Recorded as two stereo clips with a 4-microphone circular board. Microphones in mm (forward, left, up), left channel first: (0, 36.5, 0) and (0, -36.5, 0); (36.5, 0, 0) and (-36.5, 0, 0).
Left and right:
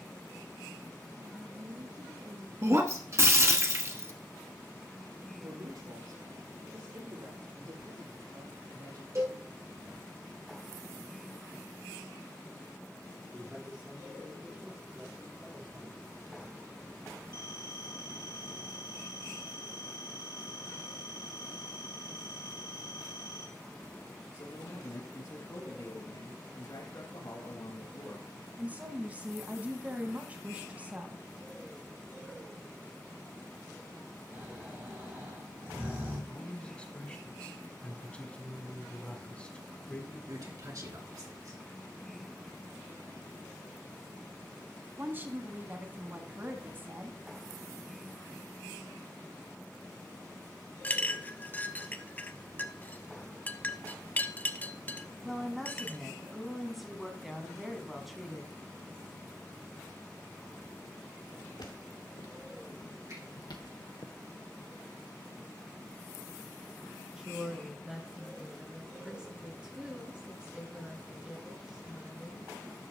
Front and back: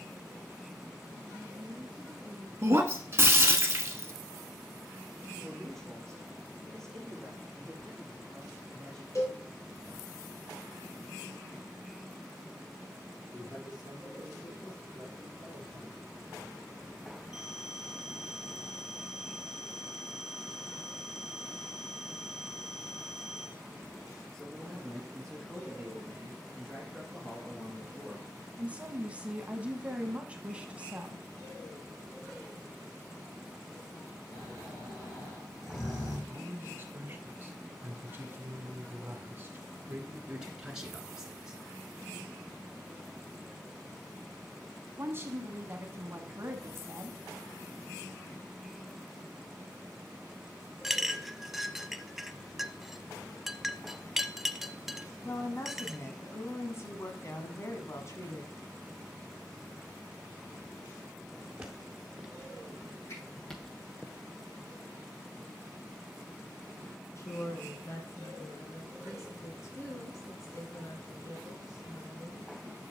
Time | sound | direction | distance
1.2 | a woman speaking | 100° right | 1.9 m
2.6 | breaking glass | 130° right | 1.3 m
5.4 | a man speaking | 80° right | 6.5 m
9.2 | a cowbell | 45° right | 3 m
13.3 | a man speaking | 25° right | 6 m
17.3 | a phone ringing | 95° left | 2 m
24.3 | a man speaking | 85° left | 2.5 m
28.6 | a woman speaking | 130° right | 1.2 m
34.3 | snoring | 30° right | 6 m
36.3 | a man speaking | 150° left | 1.8 m
40.3 | a man speaking | 100° right | 3 m
45.0 | a woman speaking | 140° right | 1.4 m
50.8 | a clink | 95° left | 0.7 m
55.2 | a woman speaking | 5° right | 1.4 m
61.6 | footsteps | 100° left | 2.5 m
63.1 | a finger snap | 50° right | 7 m
67.2 | a woman speaking | 20° right | 2 m